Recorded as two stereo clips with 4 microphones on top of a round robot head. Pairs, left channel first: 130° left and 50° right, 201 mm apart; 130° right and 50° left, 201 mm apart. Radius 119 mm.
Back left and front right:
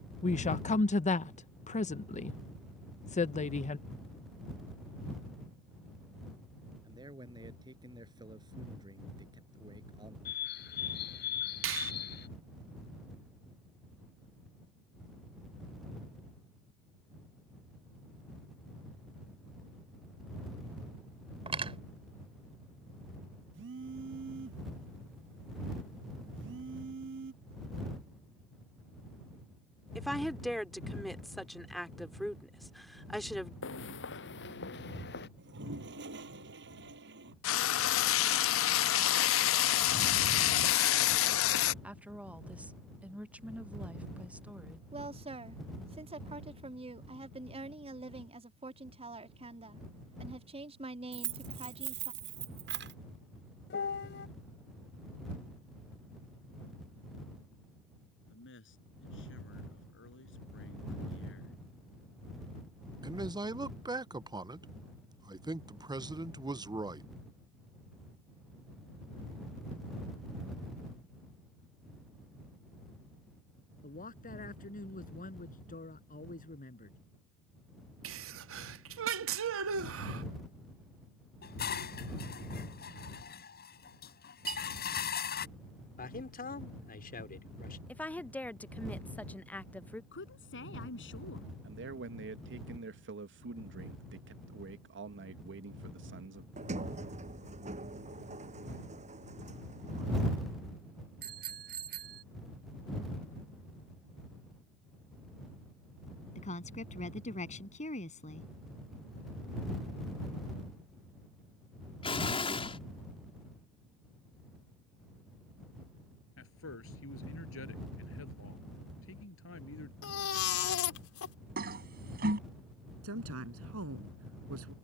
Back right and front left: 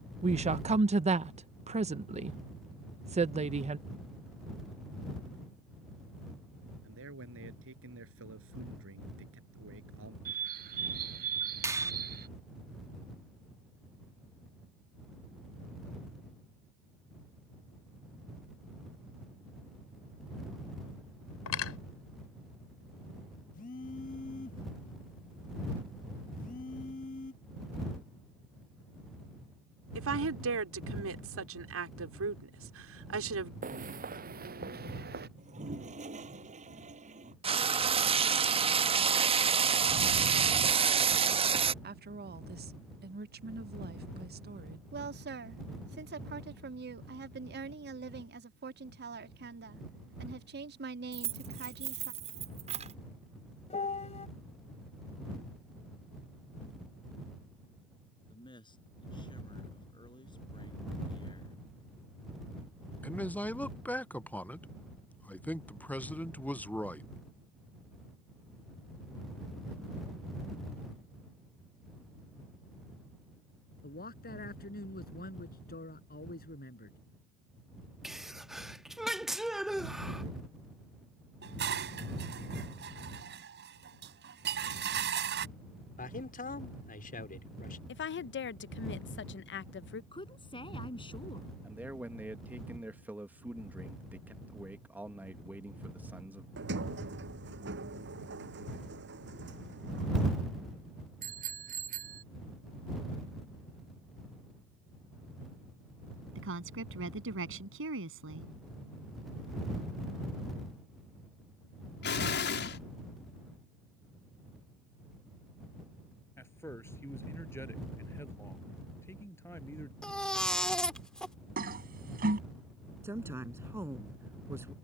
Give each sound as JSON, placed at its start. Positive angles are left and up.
{"t": 0.2, "sound": "a woman speaking", "azimuth_deg": 95}
{"t": 6.8, "sound": "a man speaking", "azimuth_deg": 25}
{"t": 10.2, "sound": "a bird", "azimuth_deg": 90}
{"t": 11.6, "sound": "a finger snap", "azimuth_deg": -30}
{"t": 21.5, "sound": "cutlery clinking", "azimuth_deg": -115}
{"t": 23.5, "sound": "a phone buzzing", "azimuth_deg": -80}
{"t": 29.9, "sound": "a woman speaking", "azimuth_deg": 40}
{"t": 33.6, "sound": "footsteps", "azimuth_deg": 100}
{"t": 35.4, "sound": "a toilet flushing", "azimuth_deg": -10}
{"t": 37.4, "sound": "frying", "azimuth_deg": 110}
{"t": 41.8, "sound": "a woman speaking", "azimuth_deg": 35}
{"t": 44.9, "sound": "a woman speaking", "azimuth_deg": 15}
{"t": 51.1, "sound": "keys jangling", "azimuth_deg": -10}
{"t": 53.7, "sound": "a piano", "azimuth_deg": 170}
{"t": 58.3, "sound": "a man speaking", "azimuth_deg": 160}
{"t": 63.0, "sound": "a man speaking", "azimuth_deg": -65}
{"t": 73.8, "sound": "a man speaking", "azimuth_deg": -175}
{"t": 78.0, "sound": "a sneeze", "azimuth_deg": -40}
{"t": 81.4, "sound": "dishes clattering", "azimuth_deg": 85}
{"t": 84.5, "sound": "a clink", "azimuth_deg": 5}
{"t": 86.0, "sound": "a man speaking", "azimuth_deg": 180}
{"t": 87.9, "sound": "a woman speaking", "azimuth_deg": -145}
{"t": 90.1, "sound": "a woman speaking", "azimuth_deg": 160}
{"t": 91.6, "sound": "a man speaking", "azimuth_deg": -35}
{"t": 96.6, "sound": "a sliding door", "azimuth_deg": 10}
{"t": 101.2, "sound": "a bicycle bell", "azimuth_deg": -5}
{"t": 106.3, "sound": "a woman speaking", "azimuth_deg": 75}
{"t": 112.0, "sound": "an explosion", "azimuth_deg": -165}
{"t": 116.4, "sound": "a man speaking", "azimuth_deg": 150}
{"t": 120.0, "sound": "a baby crying", "azimuth_deg": 140}
{"t": 121.6, "sound": "a toilet flushing", "azimuth_deg": 0}
{"t": 123.0, "sound": "a woman speaking", "azimuth_deg": -30}